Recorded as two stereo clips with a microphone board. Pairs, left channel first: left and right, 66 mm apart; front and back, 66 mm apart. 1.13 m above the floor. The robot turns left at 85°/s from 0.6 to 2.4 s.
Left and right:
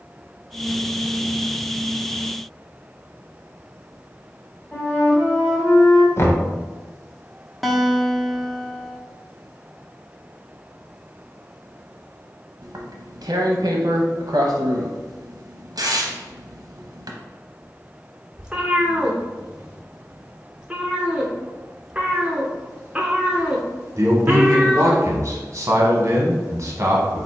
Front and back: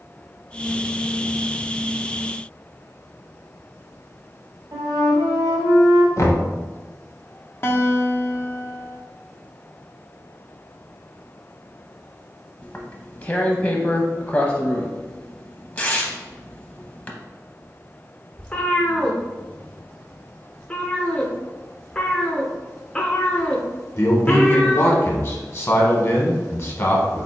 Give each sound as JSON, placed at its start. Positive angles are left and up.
{"t": 4.7, "sound": "a flute", "azimuth_deg": 155, "distance_m": 1.9}
{"t": 6.2, "sound": "knocking", "azimuth_deg": 40, "distance_m": 0.7}
{"t": 7.6, "sound": "a guitar", "azimuth_deg": 0, "distance_m": 0.7}
{"t": 12.6, "sound": "tearing paper", "azimuth_deg": -70, "distance_m": 0.7}
{"t": 18.4, "sound": "a cat meowing", "azimuth_deg": -40, "distance_m": 0.7}
{"t": 24.0, "sound": "a man speaking", "azimuth_deg": -50, "distance_m": 1.2}